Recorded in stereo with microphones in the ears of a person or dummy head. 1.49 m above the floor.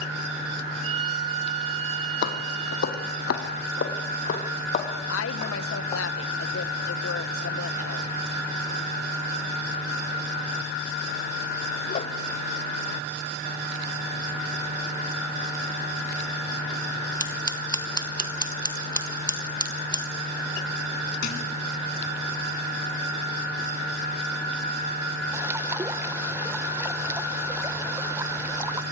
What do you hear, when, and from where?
0.8 s a violin: 35° right (ahead or behind), 0.7 m
2.2 s footsteps: 55° left (ahead or behind), 2.5 m; by 6.0 s 30° left (ahead or behind), 3.5 m
5.1 s a woman speaking: 80° left, 1.5 m
11.9 s a whoosh: 40° left (ahead or behind), 0.9 m
17.2 s scissors: 25° left (ahead or behind), 0.9 m
21.2 s a thud: 50° left (ahead or behind), 2 m
25.3 s a bird: 15° right (ahead or behind), 0.6 m